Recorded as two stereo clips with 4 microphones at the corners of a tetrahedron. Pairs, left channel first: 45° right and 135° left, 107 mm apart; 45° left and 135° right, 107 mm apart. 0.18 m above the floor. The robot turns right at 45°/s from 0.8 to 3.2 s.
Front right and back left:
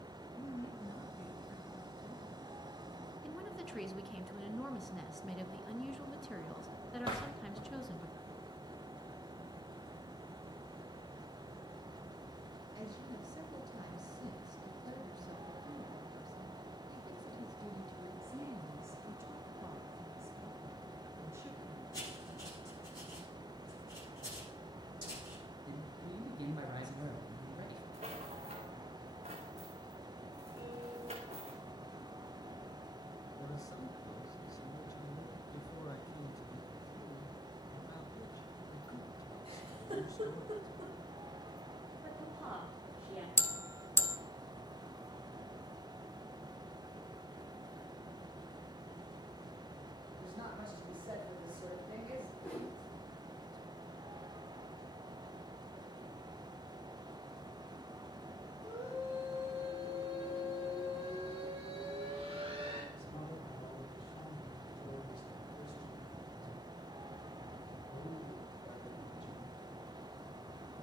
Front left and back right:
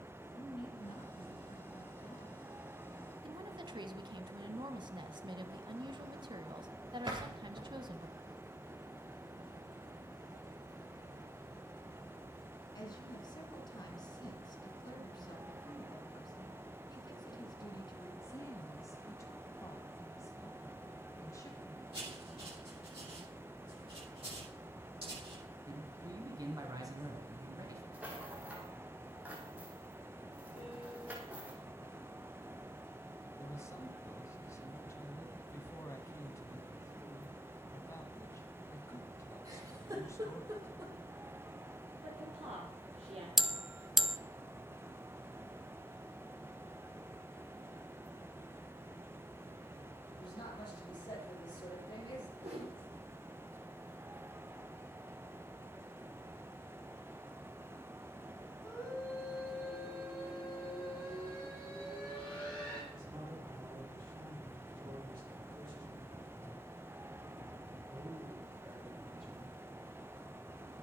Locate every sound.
0.3 s a woman speaking: 10° left, 3 m; by 3.1 s 115° left, 3 m
3.2 s a woman speaking: 130° right, 1.2 m
7.1 s a door slam: straight behind, 3.5 m
12.8 s a woman speaking: 90° left, 2.5 m
18.2 s a woman speaking: 90° left, 1.4 m
21.9 s writing: 100° right, 9.5 m
25.7 s a man speaking: 175° left, 2 m
27.9 s a rattle: 150° left, 3 m
30.6 s a piano: 80° left, 8 m
33.4 s a man speaking: 10° right, 1.5 m
39.5 s a giggle: 165° left, 4 m
42.0 s a woman speaking: 145° right, 6 m
43.4 s a bell: 50° right, 0.6 m
50.2 s a woman speaking: 95° left, 5.5 m
52.4 s a whoosh: 125° right, 9.5 m
58.6 s a scream: 125° left, 3 m
62.9 s a man speaking: 90° right, 7 m
67.9 s a man speaking: 85° right, 3.5 m